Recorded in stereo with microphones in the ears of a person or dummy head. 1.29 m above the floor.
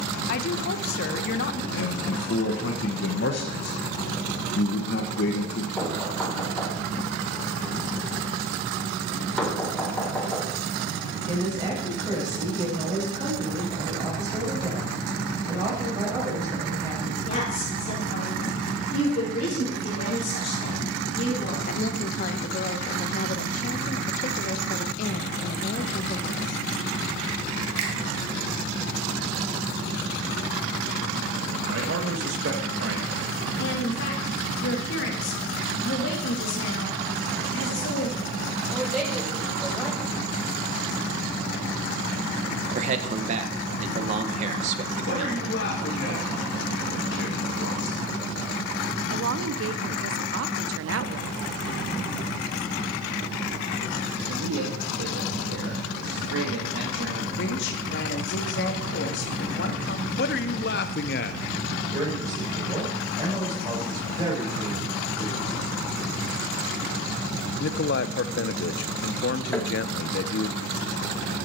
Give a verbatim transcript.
I do hope, sir, you're not... Before hunting the mercies, we would not wait until... In this act of courtesy, they always accompanied by the officer of death, and often by others of the family. Yes, said Howard. You've good reason to do any such thing. You will at no time the girl from the habit of chanting particulars for the end and no consequence. I hardly suspect Frank. And in fact, your appearance, the way you just now, has so... Oh, David, or what? Her head hung back, and her long hair swept the ground. A long engagement doesn't often turn out well. What are you laughing at? Very Nikolai Parfenovich informed him gently that you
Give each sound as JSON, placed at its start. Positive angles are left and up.
{"t": 0.3, "sound": "a woman speaking", "side_deg": 60, "distance_m": 0.8}
{"t": 1.7, "sound": "a man speaking", "side_deg": 65, "distance_m": 1.2}
{"t": 5.8, "sound": "knocking", "side_deg": 5, "distance_m": 3.5}
{"t": 11.3, "sound": "a woman speaking", "side_deg": -20, "distance_m": 6.5}
{"t": 17.2, "sound": "a woman speaking", "side_deg": 45, "distance_m": 4.5}
{"t": 21.7, "sound": "a woman speaking", "side_deg": 50, "distance_m": 1.0}
{"t": 27.8, "sound": "a finger snap", "side_deg": -35, "distance_m": 2.5}
{"t": 31.6, "sound": "a man speaking", "side_deg": -75, "distance_m": 1.6}
{"t": 33.6, "sound": "a woman speaking", "side_deg": 70, "distance_m": 2.0}
{"t": 38.7, "sound": "a woman speaking", "side_deg": -10, "distance_m": 7.5}
{"t": 42.8, "sound": "a man speaking", "side_deg": -40, "distance_m": 1.3}
{"t": 45.1, "sound": "a man speaking", "side_deg": 75, "distance_m": 3.5}
{"t": 49.1, "sound": "a woman speaking", "side_deg": -75, "distance_m": 0.7}
{"t": 54.3, "sound": "a man speaking", "side_deg": -85, "distance_m": 2.0}
{"t": 57.4, "sound": "a woman speaking", "side_deg": 75, "distance_m": 1.9}
{"t": 60.2, "sound": "a man speaking", "side_deg": 55, "distance_m": 0.7}
{"t": 61.9, "sound": "a man speaking", "side_deg": -20, "distance_m": 5.5}
{"t": 67.6, "sound": "a man speaking", "side_deg": 60, "distance_m": 0.6}
{"t": 69.5, "sound": "tapping", "side_deg": 10, "distance_m": 1.3}